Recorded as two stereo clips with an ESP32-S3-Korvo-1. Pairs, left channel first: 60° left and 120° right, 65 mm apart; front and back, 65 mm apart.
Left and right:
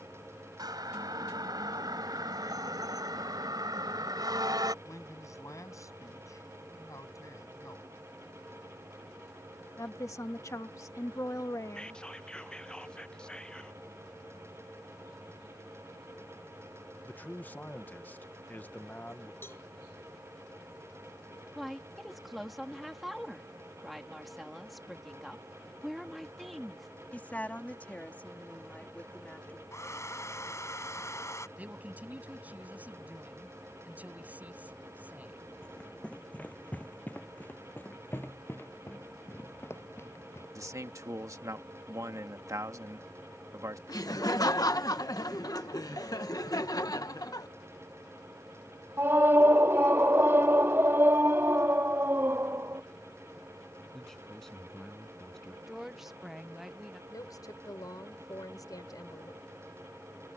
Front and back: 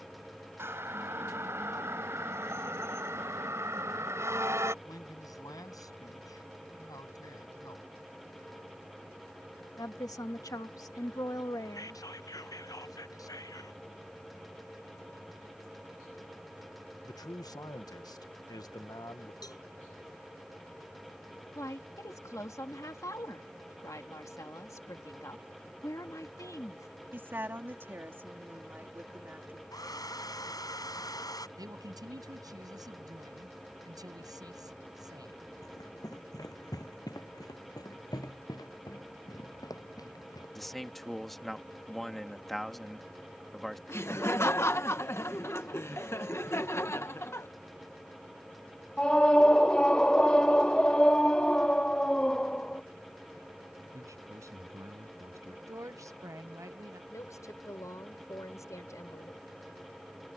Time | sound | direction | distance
0.6 | a siren | 125° right | ?
4.8 | a man speaking | 25° left | ?
9.8 | a woman speaking | 25° left | ?
11.8 | whispering | 15° right | ?
17.0 | a man speaking | 5° right | ?
19.4 | a cowbell | 5° left | ?
21.6 | a woman speaking | 30° right | ?
27.1 | a woman speaking | 125° left | ?
29.7 | a hair dryer | 15° left | ?
31.6 | a man speaking | 175° left | ?
35.6 | running footsteps | 15° right | ?
40.5 | a man speaking | 85° right | ?
43.9 | laughter | 45° left | ?
49.0 | a scream | 70° right | ?
53.9 | a man speaking | 145° left | ?
55.7 | a woman speaking | 155° left | ?
57.1 | a woman speaking | 35° left | ?